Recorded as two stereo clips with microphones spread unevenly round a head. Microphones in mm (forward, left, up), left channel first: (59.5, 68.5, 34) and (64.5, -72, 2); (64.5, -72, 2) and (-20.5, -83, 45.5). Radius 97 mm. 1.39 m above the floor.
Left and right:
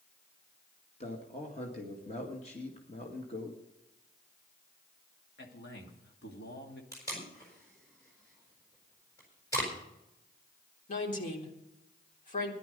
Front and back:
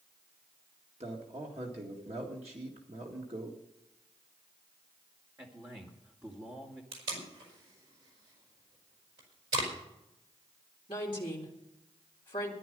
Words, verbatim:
Stop all hunting of mountain sheep, mountain goat. At length, the long... nineteen. Frank...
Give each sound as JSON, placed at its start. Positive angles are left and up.
{"t": 1.0, "sound": "a man speaking", "azimuth_deg": 150, "distance_m": 1.7}
{"t": 5.4, "sound": "a man speaking", "azimuth_deg": 115, "distance_m": 2.0}
{"t": 6.9, "sound": "tape being pulled", "azimuth_deg": 165, "distance_m": 4.5}
{"t": 10.9, "sound": "a woman speaking", "azimuth_deg": 65, "distance_m": 3.5}